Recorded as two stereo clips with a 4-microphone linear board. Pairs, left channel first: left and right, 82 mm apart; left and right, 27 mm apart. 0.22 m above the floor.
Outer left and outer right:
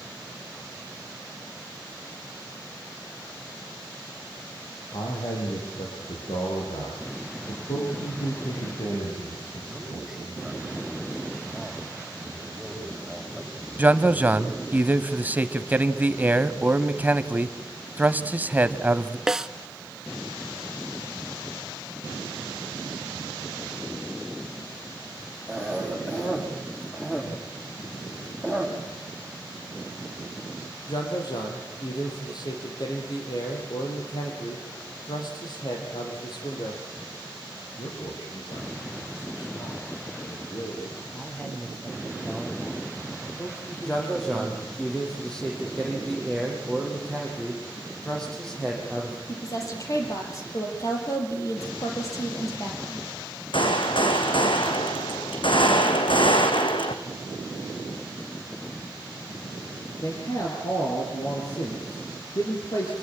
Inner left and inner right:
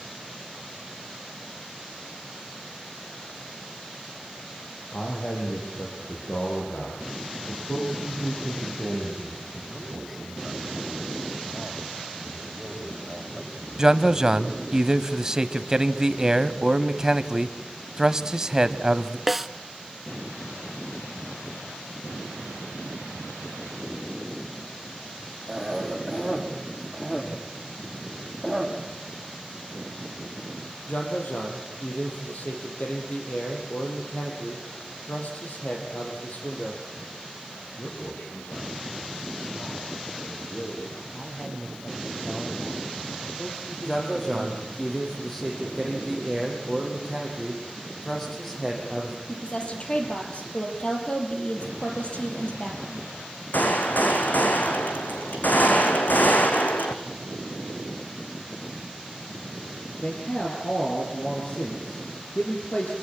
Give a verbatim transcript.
I haven't accepted the dollar back. It's supposed to be considered. Jean Valjean, either for the sake of getting the air or mechanically, thrust his head out of the... Jean Valjean, either for the sake of getting the air or mechanically, thrust his head out of this window. Jean Valjean, either for the sake of getting the air or mechanically, thrust his head out of... He possessed a trade box full of Delco, beads, porpoise teeth, and tobacco. They have all long since given place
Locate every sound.
4.9 s a man speaking: 60° left (ahead or behind), 7 m; by 9.6 s 85° left, 11.5 m
9.7 s a man speaking: 5° right (ahead or behind), 8.5 m
13.8 s a man speaking: 20° right (ahead or behind), 1.1 m
19.3 s a snare drum: 5° right (ahead or behind), 0.5 m
25.5 s a cough: 20° left (ahead or behind), 8.5 m
30.9 s a man speaking: 55° left (ahead or behind), 6.5 m
37.8 s a man speaking: 80° left, 7 m
41.1 s a man speaking: 15° left (ahead or behind), 4.5 m
43.9 s a man speaking: 10° left (ahead or behind), 8.5 m
49.3 s a woman speaking: 40° left (ahead or behind), 6 m
53.5 s a gunshot: 90° left, 3 m
60.0 s a man speaking: 45° left (ahead or behind), 5 m